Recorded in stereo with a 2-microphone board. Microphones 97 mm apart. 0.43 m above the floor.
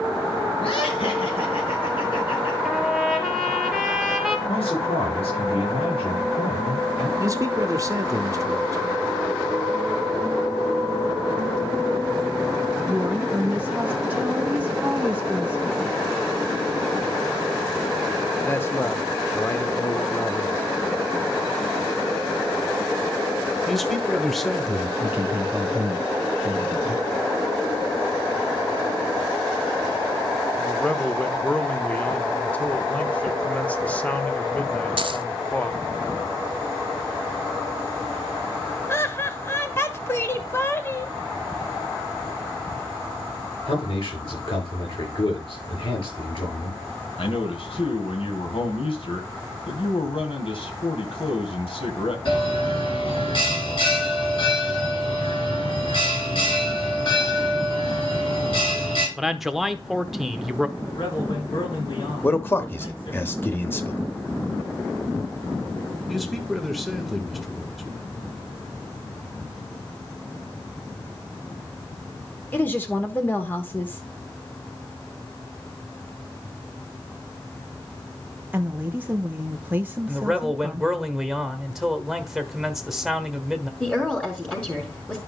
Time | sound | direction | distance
0.6 | laughter | 80° left | 5.5 m
2.6 | a trumpet | 5° right (ahead or behind) | 2.5 m
4.5 | a man speaking | 70° left (ahead or behind) | 8 m
7.2 | a man speaking | 35° right (ahead or behind) | 1.0 m
12.8 | a woman speaking | 15° right (ahead or behind) | 0.8 m
18.4 | a man speaking | 25° left (ahead or behind) | 0.7 m
23.7 | a man speaking | centre (ahead or behind) | 1.4 m
25.0 | a man speaking | 15° right (ahead or behind) | 1.4 m
30.6 | a man speaking | 15° left (ahead or behind) | 0.8 m
35.0 | a dropped coin | 65° right (ahead or behind) | 0.7 m
38.9 | laughter | 25° left (ahead or behind) | 1.4 m
43.6 | a man speaking | 65° left (ahead or behind) | 6 m
47.2 | a man speaking | 70° left (ahead or behind) | 2.5 m
52.2 | a bell | 60° left (ahead or behind) | 5 m
59.2 | a man speaking | 5° right (ahead or behind) | 0.8 m
60.8 | a man speaking | 60° left (ahead or behind) | 5 m
62.2 | a man speaking | 25° left (ahead or behind) | 1.2 m
66.1 | a man speaking | centre (ahead or behind) | 1.8 m
72.5 | a woman speaking | 20° left (ahead or behind) | 1.4 m
78.5 | a woman speaking | 20° right (ahead or behind) | 0.8 m
80.1 | a man speaking | centre (ahead or behind) | 1.3 m
83.8 | a woman speaking | 10° left (ahead or behind) | 3.5 m